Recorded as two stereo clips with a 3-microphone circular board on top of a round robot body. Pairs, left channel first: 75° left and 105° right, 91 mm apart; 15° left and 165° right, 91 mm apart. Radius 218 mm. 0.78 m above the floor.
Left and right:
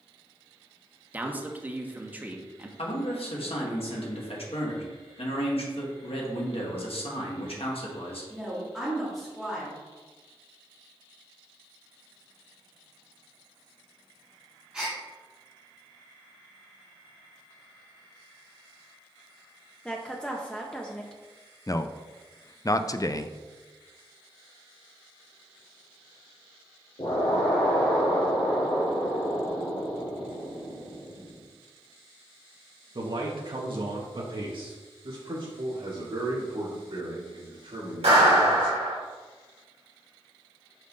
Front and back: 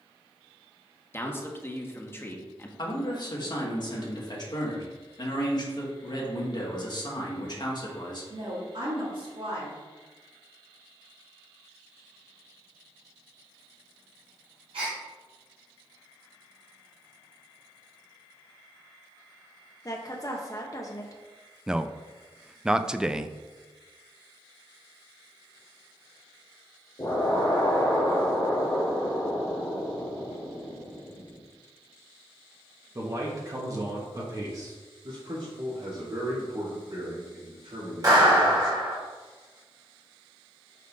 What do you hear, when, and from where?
1.1 s a man speaking: 40° right, 1.2 m
2.8 s a man speaking: 60° left, 1.8 m
8.3 s a woman speaking: 165° left, 3 m
14.7 s a gasp: 175° left, 0.9 m
19.9 s a woman speaking: straight ahead, 1.0 m
21.7 s a man speaking: 115° left, 0.6 m
27.0 s an explosion: 70° left, 1.2 m
33.0 s a man speaking: 115° right, 1.3 m
35.0 s a man speaking: 140° right, 2.5 m
38.0 s a clap: 110° right, 3 m